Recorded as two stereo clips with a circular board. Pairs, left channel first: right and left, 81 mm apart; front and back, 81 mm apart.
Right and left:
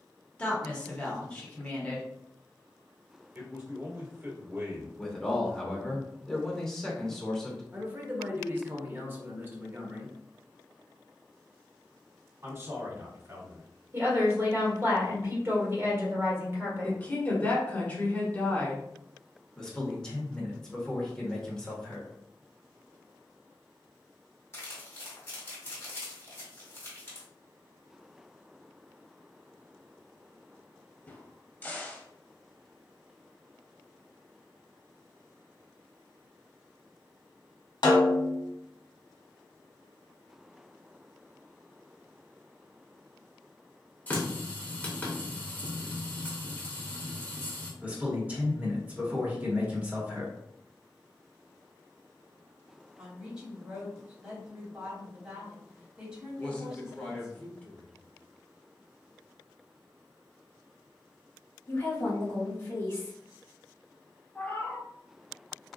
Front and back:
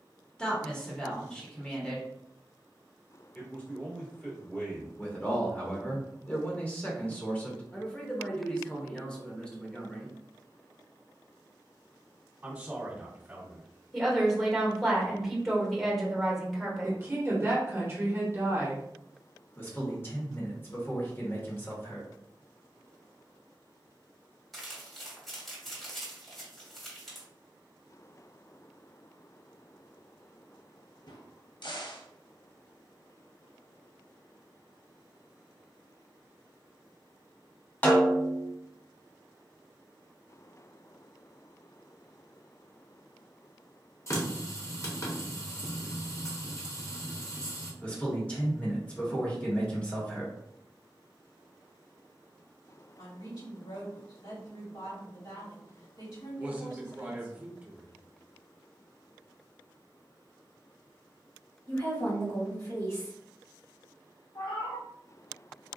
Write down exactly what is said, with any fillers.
Stop, Mister Bell, she commanded. It was the only fit way. With it all, however, there was a second source of... I'm afraid that my duties call me elsewhere, Mister Montgomery. I'm sorry, Doctor Feldman. The others lay down flat and peeped over the edge of the rising carpet. The king of that country had died. It was fully ten minutes before he could make himself heard. It was fully ten minutes before he could make himself heard. On reaching the road which led through the bottom of the valley, they turned their horses. Wasn't the cry of victory? You have won the Golden Fleece.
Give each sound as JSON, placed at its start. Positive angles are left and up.
{"t": 0.4, "sound": "a woman speaking", "azimuth_deg": -55, "distance_m": 1.0}
{"t": 3.4, "sound": "a man speaking", "azimuth_deg": 40, "distance_m": 1.5}
{"t": 5.0, "sound": "a man speaking", "azimuth_deg": -20, "distance_m": 0.8}
{"t": 7.7, "sound": "a man speaking", "azimuth_deg": 65, "distance_m": 0.9}
{"t": 12.4, "sound": "a man speaking", "azimuth_deg": 110, "distance_m": 1.7}
{"t": 13.9, "sound": "a woman speaking", "azimuth_deg": 90, "distance_m": 1.3}
{"t": 16.8, "sound": "a woman speaking", "azimuth_deg": -145, "distance_m": 1.3}
{"t": 19.6, "sound": "a man speaking", "azimuth_deg": -20, "distance_m": 1.0}
{"t": 24.5, "sound": "crumpling", "azimuth_deg": -85, "distance_m": 1.5}
{"t": 31.1, "sound": "a crack", "azimuth_deg": -20, "distance_m": 0.5}
{"t": 37.8, "sound": "a snare drum", "azimuth_deg": -65, "distance_m": 1.0}
{"t": 44.1, "sound": "a running tap", "azimuth_deg": -30, "distance_m": 0.8}
{"t": 47.8, "sound": "a man speaking", "azimuth_deg": 50, "distance_m": 1.2}
{"t": 53.0, "sound": "a woman speaking", "azimuth_deg": 10, "distance_m": 2.0}
{"t": 56.4, "sound": "a man speaking", "azimuth_deg": -140, "distance_m": 0.8}
{"t": 61.7, "sound": "a woman speaking", "azimuth_deg": -40, "distance_m": 1.5}
{"t": 64.3, "sound": "a cat meowing", "azimuth_deg": -25, "distance_m": 0.8}